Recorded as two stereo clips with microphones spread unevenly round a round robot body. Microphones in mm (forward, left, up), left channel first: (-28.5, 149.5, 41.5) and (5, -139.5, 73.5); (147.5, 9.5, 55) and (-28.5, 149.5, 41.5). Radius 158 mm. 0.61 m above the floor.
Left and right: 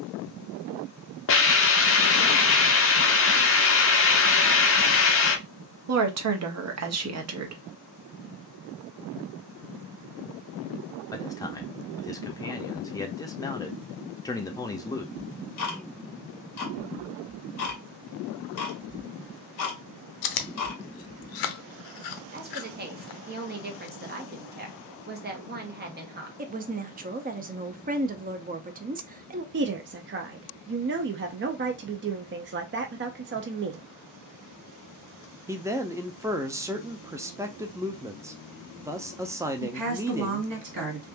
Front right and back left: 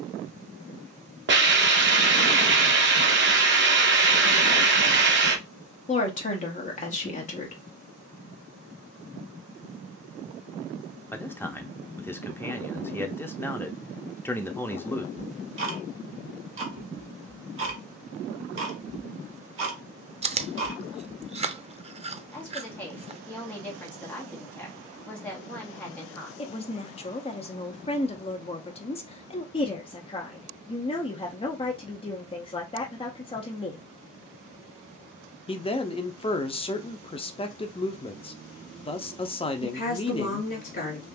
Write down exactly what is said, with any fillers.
Laura turned to her as she entered. By this time, with his companions, he had dismounted, turning the ponies loose. As for the taste, the only difference that I could detect was that one had been hot. It was natural that as an old friend of Lord Warburton's. And Peters, I cried, you know you have no right to be doing things like that without consulting me. He then infers certain prospective movements, thus assigning meaning. Pass along next guard.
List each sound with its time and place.
1.3 s a hiss: 125° left, 0.9 m
5.9 s a woman speaking: 90° right, 0.9 m
11.1 s a man speaking: 40° left, 0.6 m
15.2 s ticking: 120° left, 1.4 m
20.2 s chewing: 75° left, 0.6 m
22.3 s a woman speaking: 125° right, 1.2 m
26.4 s a woman speaking: 55° right, 0.6 m
29.5 s a woman speaking: 85° right, 0.6 m
35.5 s a man speaking: straight ahead, 0.6 m
39.6 s a woman speaking: 75° right, 1.6 m